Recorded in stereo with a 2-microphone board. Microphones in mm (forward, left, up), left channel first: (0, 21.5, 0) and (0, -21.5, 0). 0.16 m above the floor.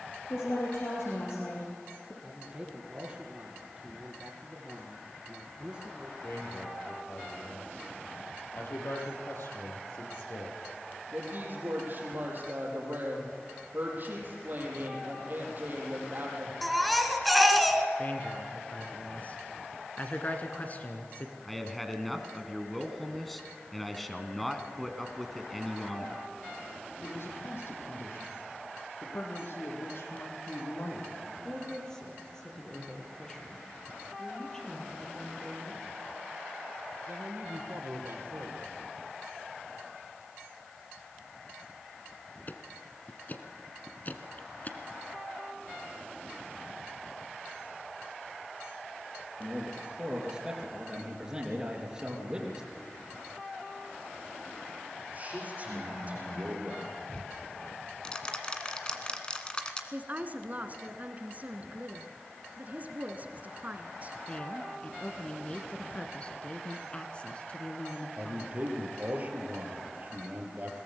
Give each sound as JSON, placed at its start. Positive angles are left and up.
{"t": 0.3, "sound": "a woman speaking", "side_deg": 75, "distance_m": 4.0}
{"t": 2.2, "sound": "a man speaking", "side_deg": -25, "distance_m": 3.0}
{"t": 6.2, "sound": "a man speaking", "side_deg": 60, "distance_m": 5.0}
{"t": 11.1, "sound": "a woman speaking", "side_deg": -45, "distance_m": 6.5}
{"t": 16.6, "sound": "a baby crying", "side_deg": 0, "distance_m": 1.5}
{"t": 18.0, "sound": "a man speaking", "side_deg": 40, "distance_m": 2.0}
{"t": 21.4, "sound": "a man speaking", "side_deg": 5, "distance_m": 1.8}
{"t": 27.0, "sound": "a man speaking", "side_deg": 65, "distance_m": 5.0}
{"t": 31.4, "sound": "a woman speaking", "side_deg": 15, "distance_m": 4.5}
{"t": 37.1, "sound": "a man speaking", "side_deg": -65, "distance_m": 4.5}
{"t": 42.5, "sound": "ticking", "side_deg": 45, "distance_m": 1.2}
{"t": 49.4, "sound": "a man speaking", "side_deg": -20, "distance_m": 3.5}
{"t": 55.1, "sound": "a man speaking", "side_deg": -35, "distance_m": 7.5}
{"t": 57.1, "sound": "ticking", "side_deg": 20, "distance_m": 1.6}
{"t": 59.9, "sound": "a woman speaking", "side_deg": -40, "distance_m": 1.7}
{"t": 64.3, "sound": "a woman speaking", "side_deg": 25, "distance_m": 1.6}
{"t": 68.2, "sound": "a man speaking", "side_deg": -35, "distance_m": 4.0}